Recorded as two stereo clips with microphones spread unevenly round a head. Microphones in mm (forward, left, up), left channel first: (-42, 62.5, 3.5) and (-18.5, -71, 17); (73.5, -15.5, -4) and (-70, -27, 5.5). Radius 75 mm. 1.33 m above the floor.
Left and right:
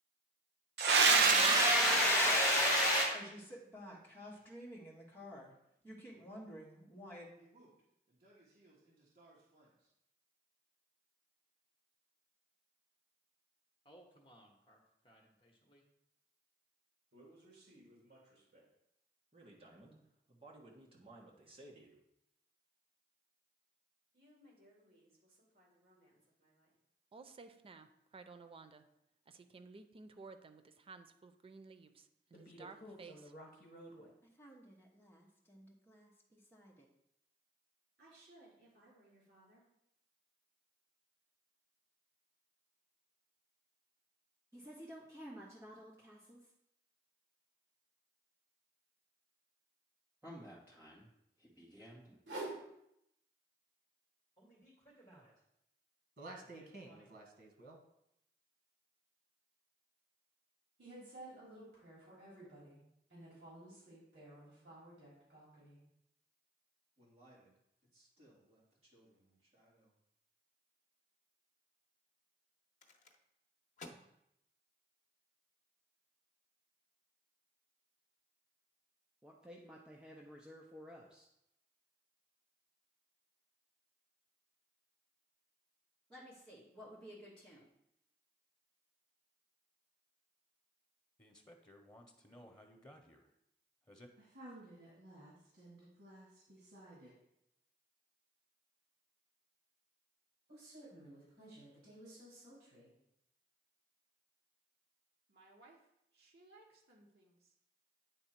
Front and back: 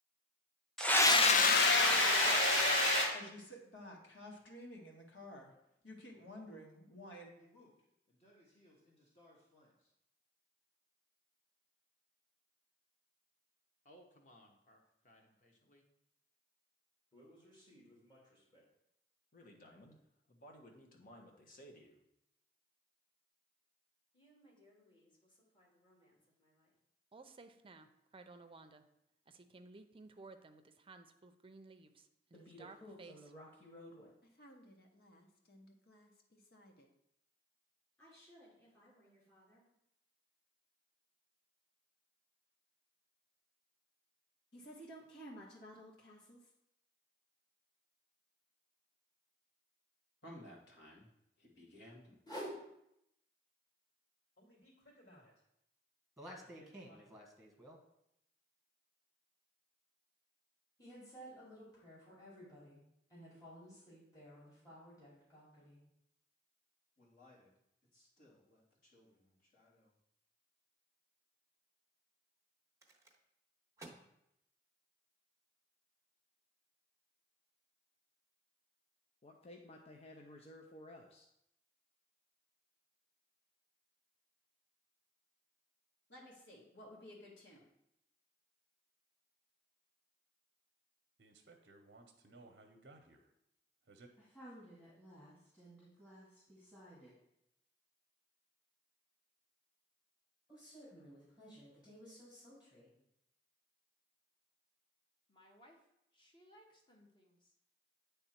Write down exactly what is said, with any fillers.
As you sit back, half dreaming in the car, you keep wondering why it... He moved and dug his heels into Star's flanks. Oh, come on, Parker cried impatiently. So it was received with much respect. Really, Diamond, a body would need to mind what they say to you. You, my dear Louise, will supply the romance of my life. All safe now, cried Onawandah, as he came leaping toward them with his hands full of green leaves and his dark face. On the rocky roadway. I found it at last, and a glass beside it. I should, if I were your father. He says he don't care much about old castles. From that time, he began to... Only be quick about it. The last day came, as last days will. He had said a little prayer for everybody, and had fallen asleep there on the flower-decked balcony. When lighted, it still left the children in shadow. What fate might they have in reserve for us? Let me see. What would be a good tune? The inspector wants to know how you got here. Has it? I found it at last, and a glass beside it. Oh, certainly, with pleasure. The day was so sultry. My wife, she likes them things.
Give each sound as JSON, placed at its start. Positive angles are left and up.
{"t": 0.8, "sound": "a scream", "azimuth_deg": -80, "distance_m": 1.1}
{"t": 3.1, "sound": "a woman speaking", "azimuth_deg": 20, "distance_m": 1.6}
{"t": 7.4, "sound": "a man speaking", "azimuth_deg": -45, "distance_m": 1.4}
{"t": 13.8, "sound": "a man speaking", "azimuth_deg": 45, "distance_m": 1.1}
{"t": 17.1, "sound": "a man speaking", "azimuth_deg": -55, "distance_m": 2.5}
{"t": 19.3, "sound": "a man speaking", "azimuth_deg": -25, "distance_m": 1.3}
{"t": 24.1, "sound": "a woman speaking", "azimuth_deg": -50, "distance_m": 2.5}
{"t": 27.1, "sound": "a woman speaking", "azimuth_deg": -125, "distance_m": 0.6}
{"t": 32.3, "sound": "a woman speaking", "azimuth_deg": 60, "distance_m": 1.1}
{"t": 34.2, "sound": "a woman speaking", "azimuth_deg": 25, "distance_m": 1.0}
{"t": 38.0, "sound": "a woman speaking", "azimuth_deg": -70, "distance_m": 4.5}
{"t": 44.5, "sound": "a woman speaking", "azimuth_deg": -5, "distance_m": 1.6}
{"t": 50.2, "sound": "a man speaking", "azimuth_deg": -5, "distance_m": 2.0}
{"t": 52.3, "sound": "a whoosh", "azimuth_deg": -60, "distance_m": 1.6}
{"t": 54.4, "sound": "a man speaking", "azimuth_deg": 30, "distance_m": 2.5}
{"t": 56.2, "sound": "a man speaking", "azimuth_deg": -85, "distance_m": 1.4}
{"t": 60.8, "sound": "a woman speaking", "azimuth_deg": -60, "distance_m": 3.0}
{"t": 67.0, "sound": "a man speaking", "azimuth_deg": -25, "distance_m": 3.0}
{"t": 72.8, "sound": "a rattle", "azimuth_deg": 120, "distance_m": 0.7}
{"t": 79.2, "sound": "a man speaking", "azimuth_deg": 5, "distance_m": 0.5}
{"t": 86.1, "sound": "a woman speaking", "azimuth_deg": 15, "distance_m": 1.6}
{"t": 91.2, "sound": "a man speaking", "azimuth_deg": 160, "distance_m": 0.7}
{"t": 94.2, "sound": "a woman speaking", "azimuth_deg": -75, "distance_m": 2.0}
{"t": 100.5, "sound": "a woman speaking", "azimuth_deg": -60, "distance_m": 4.5}
{"t": 105.3, "sound": "a woman speaking", "azimuth_deg": -55, "distance_m": 1.0}